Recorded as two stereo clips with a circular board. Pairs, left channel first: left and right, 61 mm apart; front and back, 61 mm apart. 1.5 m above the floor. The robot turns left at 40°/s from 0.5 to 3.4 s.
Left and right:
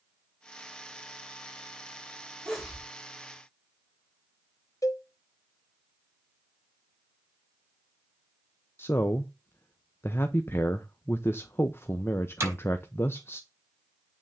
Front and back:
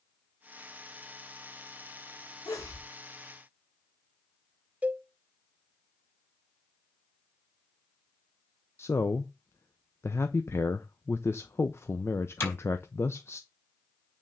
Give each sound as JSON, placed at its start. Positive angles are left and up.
{"t": 2.5, "sound": "a sneeze", "azimuth_deg": -5, "distance_m": 6.5}
{"t": 4.8, "sound": "a cowbell", "azimuth_deg": 110, "distance_m": 0.6}
{"t": 8.8, "sound": "a man speaking", "azimuth_deg": 40, "distance_m": 0.7}
{"t": 12.4, "sound": "hammering", "azimuth_deg": -50, "distance_m": 6.5}